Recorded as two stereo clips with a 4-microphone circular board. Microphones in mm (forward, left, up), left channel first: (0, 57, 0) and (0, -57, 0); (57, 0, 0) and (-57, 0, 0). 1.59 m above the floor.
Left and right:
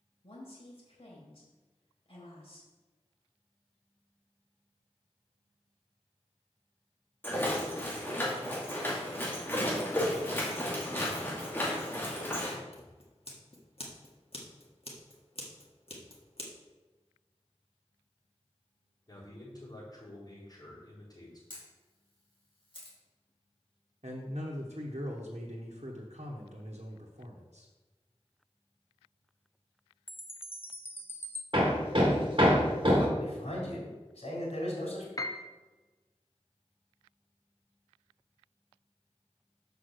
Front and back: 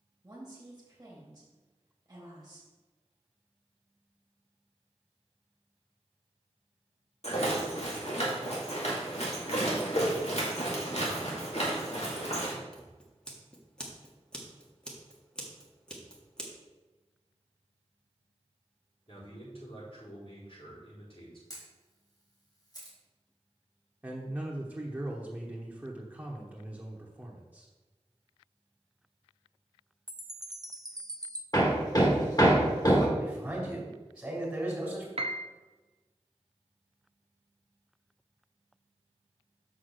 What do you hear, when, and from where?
0.2 s a woman speaking: 115° left, 2 m
7.2 s a rattle: 20° left, 2.5 m
12.7 s scissors: 80° left, 1.5 m
19.1 s a man speaking: 35° left, 4 m
21.5 s a camera shutter: 55° left, 1.8 m
24.0 s a man speaking: 105° right, 1.0 m
30.1 s a chime: 150° left, 0.7 m
31.5 s hammering: 50° right, 1.5 m
33.2 s a man speaking: 100° left, 3.5 m
35.2 s a piano: 150° left, 0.6 m